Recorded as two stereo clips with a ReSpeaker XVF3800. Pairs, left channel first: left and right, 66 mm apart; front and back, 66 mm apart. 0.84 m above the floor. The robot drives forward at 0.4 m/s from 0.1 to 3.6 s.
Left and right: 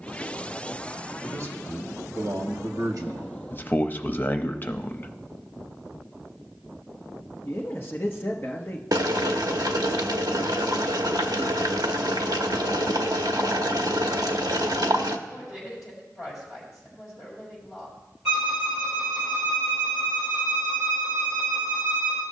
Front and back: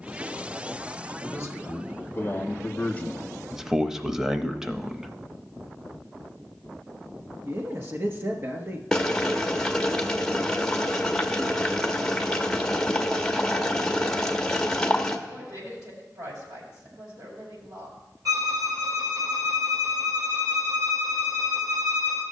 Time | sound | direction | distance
1.2 | a man speaking | 45° right | 1.5 m
3.5 | a man speaking | 100° left | 0.5 m
7.4 | a man speaking | 140° left | 1.5 m
8.9 | boiling | 85° right | 0.7 m
15.3 | a woman speaking | 175° right | 4.5 m
18.2 | a violin | 170° right | 3 m